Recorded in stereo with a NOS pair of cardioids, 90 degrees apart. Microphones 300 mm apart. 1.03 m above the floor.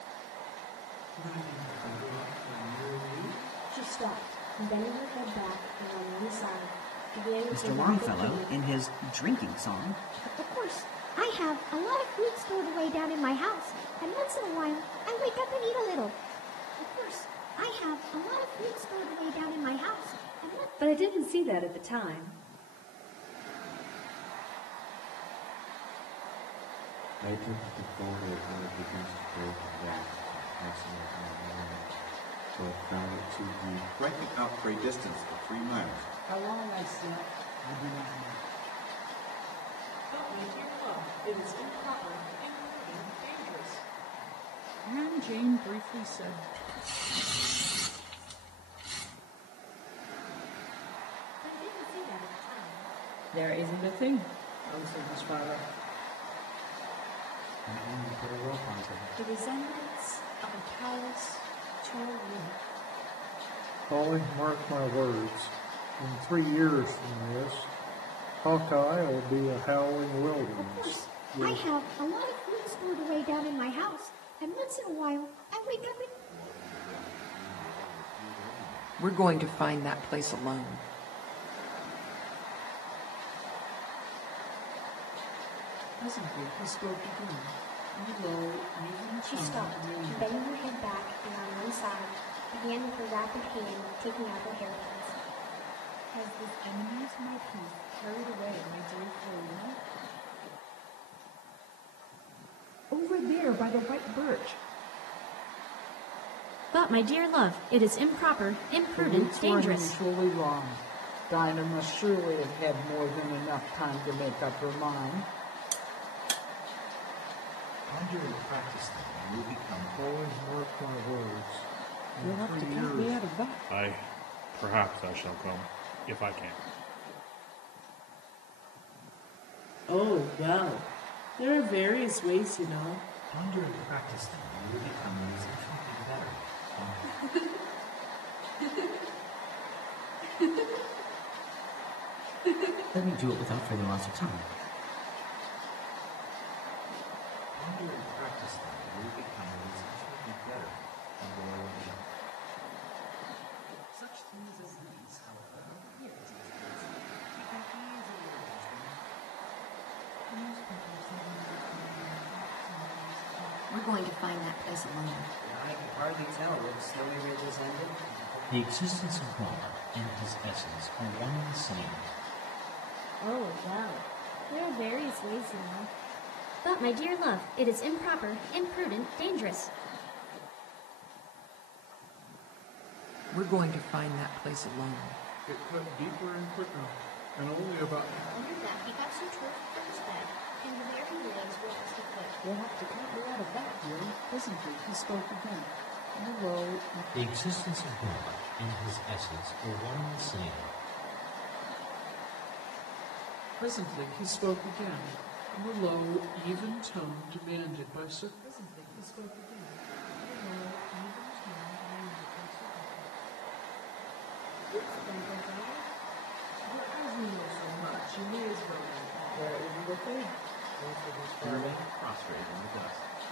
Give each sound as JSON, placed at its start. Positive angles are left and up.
{"t": 1.2, "sound": "a man speaking", "azimuth_deg": -60, "distance_m": 8.5}
{"t": 3.7, "sound": "a woman speaking", "azimuth_deg": -40, "distance_m": 3.0}
{"t": 7.5, "sound": "a man speaking", "azimuth_deg": 30, "distance_m": 1.3}
{"t": 10.4, "sound": "a woman speaking", "azimuth_deg": 0, "distance_m": 0.6}
{"t": 16.8, "sound": "a woman speaking", "azimuth_deg": -40, "distance_m": 1.7}
{"t": 20.8, "sound": "a woman speaking", "azimuth_deg": -25, "distance_m": 2.5}
{"t": 27.2, "sound": "a man speaking", "azimuth_deg": -40, "distance_m": 2.5}
{"t": 34.0, "sound": "a man speaking", "azimuth_deg": -35, "distance_m": 3.0}
{"t": 36.3, "sound": "a man speaking", "azimuth_deg": -45, "distance_m": 2.0}
{"t": 40.1, "sound": "a woman speaking", "azimuth_deg": -60, "distance_m": 8.5}
{"t": 44.9, "sound": "a woman speaking", "azimuth_deg": -35, "distance_m": 0.8}
{"t": 46.5, "sound": "tearing paper", "azimuth_deg": 0, "distance_m": 5.0}
{"t": 51.4, "sound": "a woman speaking", "azimuth_deg": -60, "distance_m": 8.0}
{"t": 53.3, "sound": "a woman speaking", "azimuth_deg": -40, "distance_m": 1.8}
{"t": 57.7, "sound": "a man speaking", "azimuth_deg": 5, "distance_m": 2.5}
{"t": 59.2, "sound": "a woman speaking", "azimuth_deg": 5, "distance_m": 2.0}
{"t": 63.9, "sound": "a man speaking", "azimuth_deg": -10, "distance_m": 1.3}
{"t": 70.6, "sound": "a woman speaking", "azimuth_deg": -25, "distance_m": 2.0}
{"t": 76.2, "sound": "a man speaking", "azimuth_deg": -55, "distance_m": 3.5}
{"t": 79.0, "sound": "a woman speaking", "azimuth_deg": 5, "distance_m": 0.8}
{"t": 86.0, "sound": "a woman speaking", "azimuth_deg": 15, "distance_m": 2.0}
{"t": 89.2, "sound": "a woman speaking", "azimuth_deg": -5, "distance_m": 5.0}
{"t": 96.1, "sound": "a woman speaking", "azimuth_deg": -50, "distance_m": 1.8}
{"t": 102.9, "sound": "a woman speaking", "azimuth_deg": -65, "distance_m": 1.2}
{"t": 106.7, "sound": "a woman speaking", "azimuth_deg": -50, "distance_m": 0.8}
{"t": 109.0, "sound": "a woman speaking", "azimuth_deg": 10, "distance_m": 1.3}
{"t": 115.7, "sound": "a crack", "azimuth_deg": -50, "distance_m": 0.7}
{"t": 117.9, "sound": "a man speaking", "azimuth_deg": -60, "distance_m": 4.5}
{"t": 120.0, "sound": "a man speaking", "azimuth_deg": -40, "distance_m": 1.3}
{"t": 122.2, "sound": "a woman speaking", "azimuth_deg": 15, "distance_m": 0.7}
{"t": 123.7, "sound": "a man speaking", "azimuth_deg": -30, "distance_m": 0.7}
{"t": 129.9, "sound": "a woman speaking", "azimuth_deg": 20, "distance_m": 1.8}
{"t": 133.3, "sound": "a man speaking", "azimuth_deg": -60, "distance_m": 7.0}
{"t": 137.0, "sound": "a giggle", "azimuth_deg": -50, "distance_m": 4.0}
{"t": 142.9, "sound": "a man speaking", "azimuth_deg": 0, "distance_m": 4.0}
{"t": 147.6, "sound": "a man speaking", "azimuth_deg": -65, "distance_m": 4.0}
{"t": 153.9, "sound": "a man speaking", "azimuth_deg": -65, "distance_m": 9.5}
{"t": 160.3, "sound": "a woman speaking", "azimuth_deg": -55, "distance_m": 8.5}
{"t": 163.7, "sound": "a woman speaking", "azimuth_deg": 20, "distance_m": 1.7}
{"t": 165.4, "sound": "a man speaking", "azimuth_deg": -70, "distance_m": 5.5}
{"t": 168.5, "sound": "a man speaking", "azimuth_deg": -10, "distance_m": 4.5}
{"t": 173.2, "sound": "a woman speaking", "azimuth_deg": -20, "distance_m": 0.8}
{"t": 176.7, "sound": "a woman speaking", "azimuth_deg": 35, "distance_m": 0.9}
{"t": 183.3, "sound": "a woman speaking", "azimuth_deg": -50, "distance_m": 0.8}
{"t": 185.5, "sound": "a man speaking", "azimuth_deg": -55, "distance_m": 2.0}
{"t": 188.3, "sound": "a woman speaking", "azimuth_deg": -30, "distance_m": 4.5}
{"t": 192.4, "sound": "a woman speaking", "azimuth_deg": 10, "distance_m": 4.5}
{"t": 194.3, "sound": "a woman speaking", "azimuth_deg": -10, "distance_m": 1.3}
{"t": 197.1, "sound": "a man speaking", "azimuth_deg": 5, "distance_m": 3.5}
{"t": 203.6, "sound": "a woman speaking", "azimuth_deg": -65, "distance_m": 3.0}
{"t": 208.4, "sound": "a woman speaking", "azimuth_deg": -70, "distance_m": 9.0}
{"t": 214.7, "sound": "a woman speaking", "azimuth_deg": 5, "distance_m": 4.0}
{"t": 216.7, "sound": "a woman speaking", "azimuth_deg": -70, "distance_m": 10.0}
{"t": 219.3, "sound": "a woman speaking", "azimuth_deg": 5, "distance_m": 4.0}
{"t": 221.4, "sound": "a man speaking", "azimuth_deg": -65, "distance_m": 1.2}